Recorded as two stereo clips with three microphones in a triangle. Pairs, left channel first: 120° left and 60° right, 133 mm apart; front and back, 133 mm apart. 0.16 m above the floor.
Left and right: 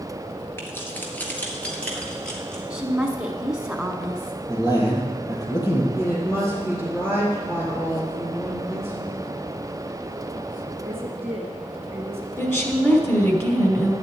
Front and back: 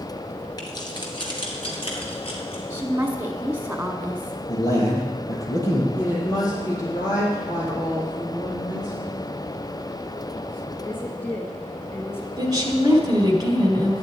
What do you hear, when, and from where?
0.6 s keys jangling: 50° left, 1.7 m; by 2.6 s 35° left, 2.5 m
2.7 s a woman speaking: 135° right, 1.0 m
4.5 s a man speaking: 65° left, 3.5 m
5.9 s a woman speaking: 60° left, 4 m
10.8 s a woman speaking: 25° right, 1.4 m
12.4 s a woman speaking: 170° left, 1.8 m